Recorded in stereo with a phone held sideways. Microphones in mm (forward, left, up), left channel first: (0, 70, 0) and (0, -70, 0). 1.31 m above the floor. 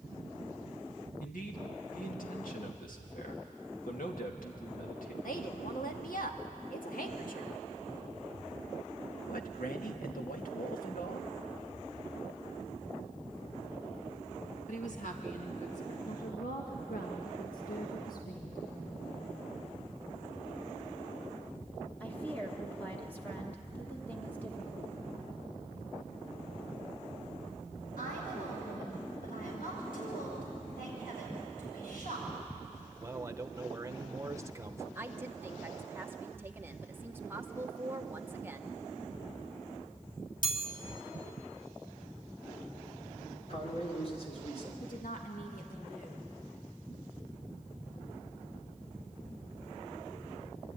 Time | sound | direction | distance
1.2 | a man speaking | 80° left | 2.5 m
5.2 | a woman speaking | 80° left | 1.7 m
9.3 | a man speaking | 85° left | 1.5 m
14.7 | a woman speaking | 60° left (ahead or behind) | 2 m
16.1 | a woman speaking | 85° left | 1.5 m
22.0 | a woman speaking | 15° left (ahead or behind) | 1.3 m
28.0 | a woman speaking | 85° left | 7 m
33.0 | a man speaking | 20° right (ahead or behind) | 0.9 m
35.0 | a woman speaking | 15° right (ahead or behind) | 1.1 m
40.4 | a chime | 75° left (ahead or behind) | 1.6 m
43.5 | a man speaking | 45° left (ahead or behind) | 3.5 m
44.8 | a woman speaking | 75° left (ahead or behind) | 2.5 m